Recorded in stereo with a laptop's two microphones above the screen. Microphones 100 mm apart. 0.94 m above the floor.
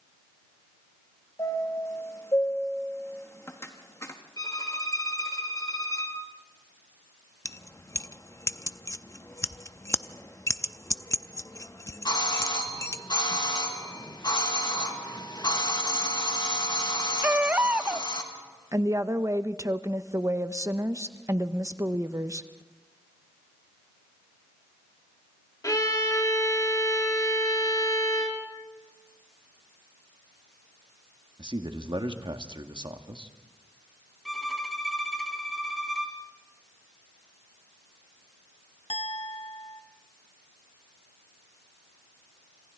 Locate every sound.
1.4 s a chime: 30° left (ahead or behind), 1.5 m
4.4 s a violin: 40° left (ahead or behind), 2.5 m
7.5 s keys jangling: 30° left (ahead or behind), 0.6 m
12.1 s a doorbell: 45° left (ahead or behind), 1.6 m
17.2 s a baby crying: 15° right (ahead or behind), 0.6 m
18.7 s a woman speaking: 30° right (ahead or behind), 0.8 m
25.6 s a violin: 40° left (ahead or behind), 1.7 m
31.4 s a man speaking: 55° right (ahead or behind), 1.6 m
34.2 s a violin: centre (ahead or behind), 1.6 m
38.9 s a clink: 80° left, 1.4 m